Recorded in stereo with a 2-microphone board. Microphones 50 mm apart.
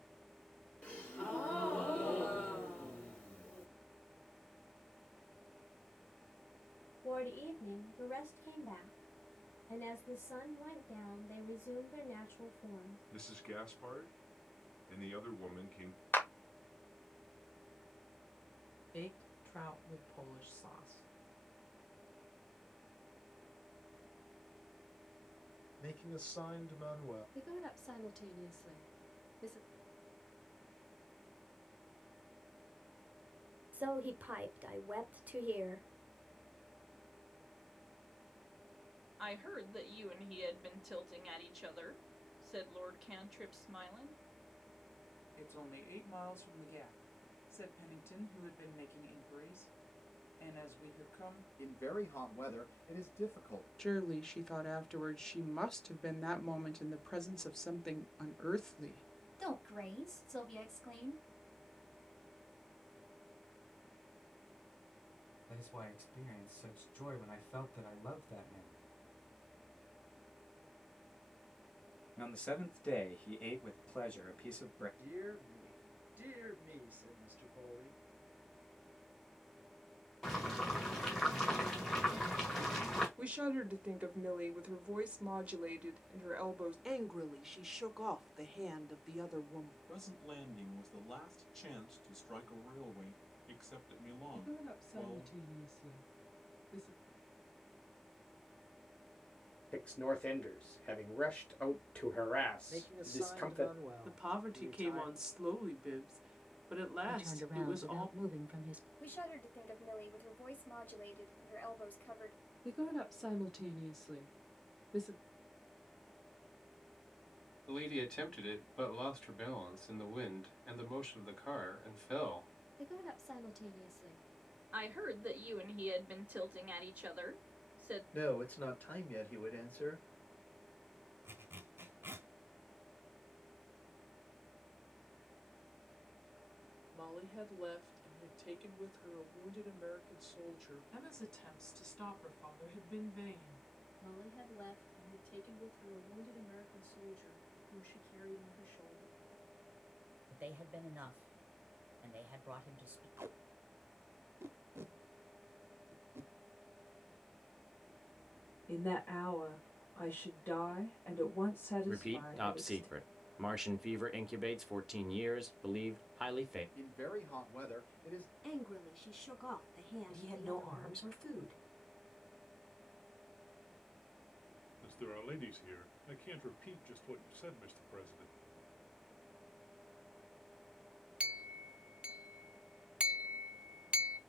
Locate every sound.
0.8 s a gasp: 30° left (ahead or behind), 2 m
7.0 s a woman speaking: 40° left (ahead or behind), 1.9 m
13.1 s a man speaking: 15° left (ahead or behind), 2.5 m
16.1 s a clap: 40° left (ahead or behind), 0.9 m
18.9 s a woman speaking: 25° left (ahead or behind), 1.4 m
25.8 s a man speaking: 20° left (ahead or behind), 1.7 m
27.4 s a woman speaking: 5° left (ahead or behind), 1.4 m
33.7 s a woman speaking: 30° right (ahead or behind), 1.0 m
39.2 s a woman speaking: 5° right (ahead or behind), 1.1 m
45.4 s a woman speaking: 60° left (ahead or behind), 2.5 m
51.6 s a man speaking: 60° left (ahead or behind), 1.5 m
53.8 s a woman speaking: 10° left (ahead or behind), 0.8 m
59.4 s a woman speaking: 5° left (ahead or behind), 2.5 m
65.5 s a man speaking: 35° left (ahead or behind), 2.5 m
72.2 s a man speaking: 20° left (ahead or behind), 1.6 m
75.0 s a woman speaking: 35° right (ahead or behind), 2 m
80.2 s boiling: 10° left (ahead or behind), 1.8 m
83.2 s a woman speaking: 25° right (ahead or behind), 1.0 m
86.8 s a woman speaking: 5° right (ahead or behind), 1.0 m
89.9 s a man speaking: 5° left (ahead or behind), 1.9 m
94.3 s a woman speaking: 10° left (ahead or behind), 2.5 m
99.7 s a man speaking: 20° left (ahead or behind), 1.0 m
102.7 s a man speaking: 25° right (ahead or behind), 0.9 m
104.0 s a woman speaking: 15° right (ahead or behind), 1.1 m
107.1 s a woman speaking: 25° right (ahead or behind), 0.9 m
109.0 s a woman speaking: 35° left (ahead or behind), 1.7 m
112.7 s a woman speaking: centre (ahead or behind), 0.9 m
117.7 s a man speaking: 10° left (ahead or behind), 2.5 m
122.8 s a woman speaking: centre (ahead or behind), 1.3 m
124.7 s a woman speaking: 30° right (ahead or behind), 1.0 m
128.1 s a man speaking: 30° left (ahead or behind), 1.6 m
131.2 s a zipper: 50° right (ahead or behind), 0.9 m
136.9 s a woman speaking: 5° left (ahead or behind), 1.3 m
140.9 s a woman speaking: 10° left (ahead or behind), 3 m
144.0 s a woman speaking: 25° left (ahead or behind), 2.5 m
150.3 s a man speaking: 30° right (ahead or behind), 1.4 m
153.2 s tape being pulled: 55° right (ahead or behind), 0.5 m
158.7 s a woman speaking: 50° left (ahead or behind), 1.8 m
161.9 s a man speaking: 10° right (ahead or behind), 0.8 m
166.8 s a man speaking: 30° left (ahead or behind), 1.4 m
168.4 s a woman speaking: 10° left (ahead or behind), 2 m
170.1 s a woman speaking: 10° left (ahead or behind), 3 m
174.8 s a man speaking: 25° left (ahead or behind), 0.9 m
181.2 s a clink: 20° right (ahead or behind), 0.6 m